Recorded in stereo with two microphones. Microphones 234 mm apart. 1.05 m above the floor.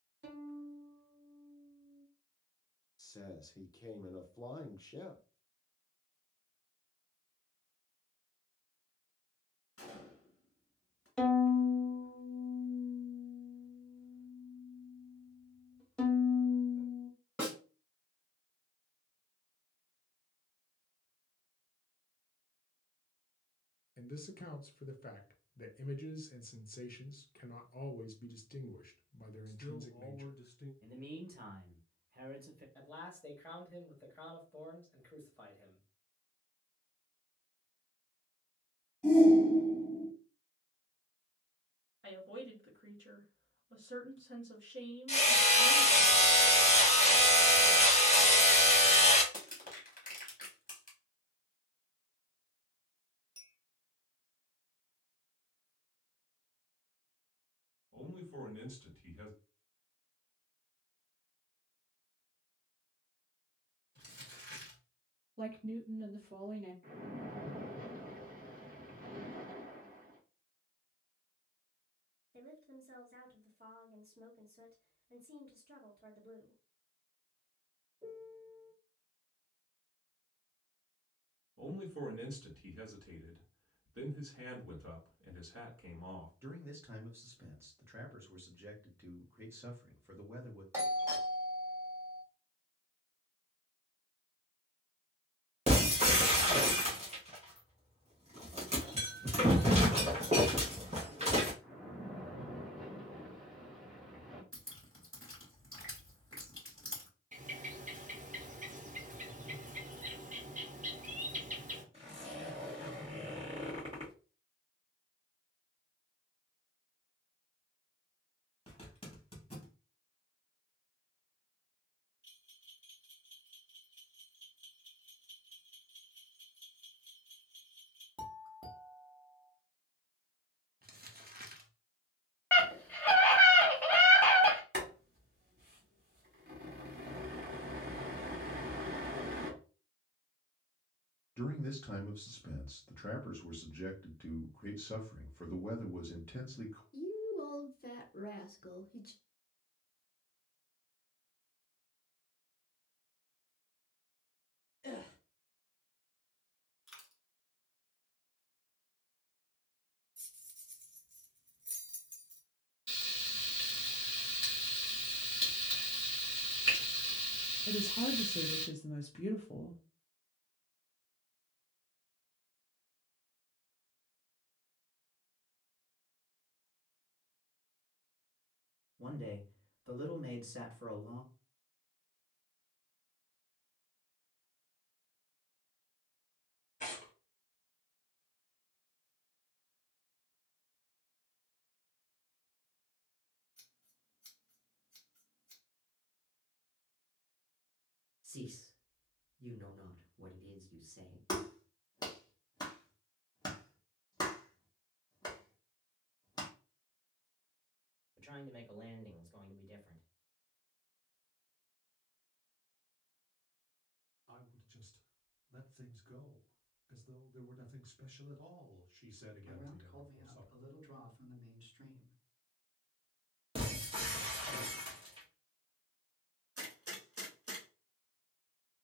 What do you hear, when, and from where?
0.2 s a violin: 50° right (ahead or behind), 1.1 m
3.0 s a man speaking: 15° left (ahead or behind), 0.5 m
9.8 s a gunshot: 65° left (ahead or behind), 1.2 m
11.2 s a violin: 5° left (ahead or behind), 0.9 m
17.4 s a snare drum: 5° right (ahead or behind), 2 m
24.0 s a man speaking: 40° left (ahead or behind), 0.7 m
29.5 s a man speaking: 45° left (ahead or behind), 0.6 m
30.8 s a man speaking: 40° right (ahead or behind), 1.0 m
32.8 s a man speaking: 10° left (ahead or behind), 1.4 m
39.0 s a shout: 10° right (ahead or behind), 2.0 m
42.0 s a woman speaking: 50° right (ahead or behind), 1.4 m
45.1 s hammering: 25° left (ahead or behind), 0.8 m
49.3 s crushing: 35° left (ahead or behind), 1.2 m
53.4 s a clink: 20° right (ahead or behind), 0.8 m
57.9 s a man speaking: 60° right (ahead or behind), 1.8 m
64.0 s crumpling: 45° right (ahead or behind), 1.8 m
65.4 s a woman speaking: 40° right (ahead or behind), 1.2 m
66.8 s a splash: 35° right (ahead or behind), 0.9 m
72.3 s a woman speaking: 40° right (ahead or behind), 1.7 m
78.0 s a piano: 20° right (ahead or behind), 1.6 m
81.6 s a man speaking: 70° right (ahead or behind), 1.9 m
86.4 s a man speaking: 10° right (ahead or behind), 1.3 m
90.7 s a doorbell: 10° right (ahead or behind), 0.9 m
95.7 s breaking glass: 25° right (ahead or behind), 1.3 m
101.6 s a splash: centre (ahead or behind), 1.1 m
104.5 s dripping: 60° right (ahead or behind), 2.0 m
107.3 s a bird: 35° right (ahead or behind), 0.6 m
111.9 s a zipper: 25° right (ahead or behind), 1.5 m
118.7 s a zipper: 25° left (ahead or behind), 1.3 m
122.2 s a bell: 10° right (ahead or behind), 2.0 m
128.2 s a doorbell: 20° right (ahead or behind), 1.0 m
130.8 s crumpling: 40° right (ahead or behind), 0.6 m
132.5 s a scream: 10° left (ahead or behind), 1.4 m
134.7 s boiling: 45° right (ahead or behind), 1.3 m
141.4 s a man speaking: 10° left (ahead or behind), 0.8 m
146.9 s a woman speaking: 40° left (ahead or behind), 0.6 m
154.8 s a gasp: 40° left (ahead or behind), 1.2 m
156.9 s a dropped coin: centre (ahead or behind), 1.3 m
160.2 s keys jangling: 50° right (ahead or behind), 0.7 m
162.9 s frying: 55° right (ahead or behind), 1.6 m
167.7 s a woman speaking: 30° left (ahead or behind), 0.5 m
179.0 s a man speaking: 60° right (ahead or behind), 1.6 m
186.8 s tearing paper: 30° left (ahead or behind), 1.1 m
193.6 s scissors: 5° left (ahead or behind), 1.6 m
198.2 s a man speaking: 55° right (ahead or behind), 1.3 m
201.3 s a clap: 15° left (ahead or behind), 0.9 m
208.2 s a man speaking: 15° right (ahead or behind), 1.9 m
214.3 s a man speaking: 55° right (ahead or behind), 1.5 m
219.4 s a man speaking: 65° right (ahead or behind), 1.9 m
223.6 s breaking glass: 20° right (ahead or behind), 1.1 m
226.6 s a gunshot: 75° right (ahead or behind), 1.0 m